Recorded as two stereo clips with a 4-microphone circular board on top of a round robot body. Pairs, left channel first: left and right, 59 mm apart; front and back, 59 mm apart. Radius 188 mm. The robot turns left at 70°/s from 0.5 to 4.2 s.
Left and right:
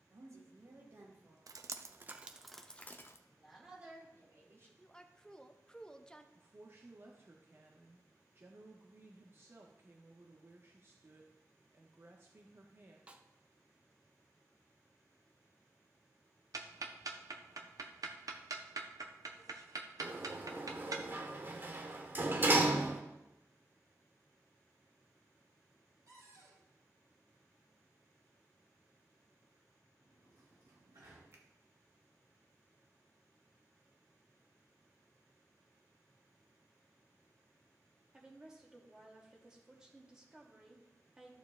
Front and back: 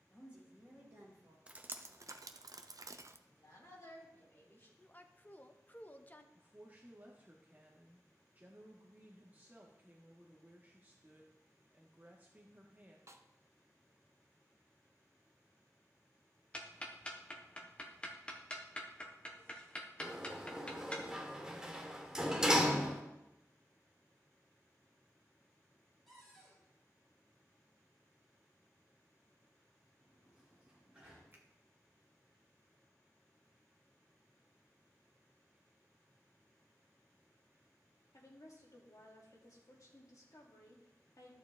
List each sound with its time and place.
0.1 s a woman speaking: 115° right, 3 m; by 1.4 s 175° right, 3 m
1.5 s dripping: 110° right, 0.5 m; by 3.2 s 130° left, 0.5 m
3.3 s a woman speaking: 15° left, 3.5 m; by 4.7 s 50° right, 3.5 m
4.8 s a woman speaking: 25° left, 1.0 m
6.3 s a woman speaking: 130° right, 1.1 m
13.1 s a snare drum: 155° right, 0.8 m
16.5 s ticking: 70° right, 0.9 m
20.0 s a sliding door: 110° right, 1.6 m
26.1 s a cupboard door: 85° right, 4 m
30.0 s a sliding door: 110° right, 3 m
31.3 s a finger snap: 130° right, 1.6 m
38.1 s a woman speaking: 15° right, 2 m